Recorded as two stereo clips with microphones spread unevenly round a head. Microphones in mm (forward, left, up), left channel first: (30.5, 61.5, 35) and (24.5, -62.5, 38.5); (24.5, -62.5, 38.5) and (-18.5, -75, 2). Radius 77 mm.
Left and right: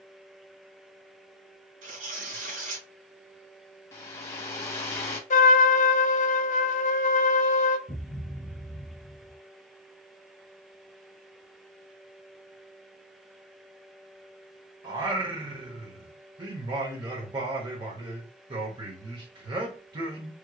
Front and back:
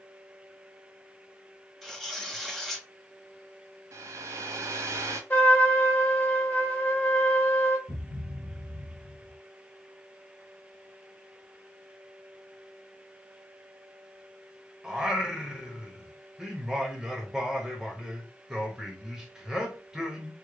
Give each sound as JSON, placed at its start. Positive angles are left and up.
{"t": 1.8, "sound": "tearing paper", "azimuth_deg": -85, "distance_m": 2.5}
{"t": 3.9, "sound": "a hair dryer", "azimuth_deg": 160, "distance_m": 0.6}
{"t": 5.3, "sound": "a trumpet", "azimuth_deg": 105, "distance_m": 0.6}
{"t": 7.9, "sound": "a thud", "azimuth_deg": -135, "distance_m": 2.0}
{"t": 14.8, "sound": "singing", "azimuth_deg": -50, "distance_m": 1.3}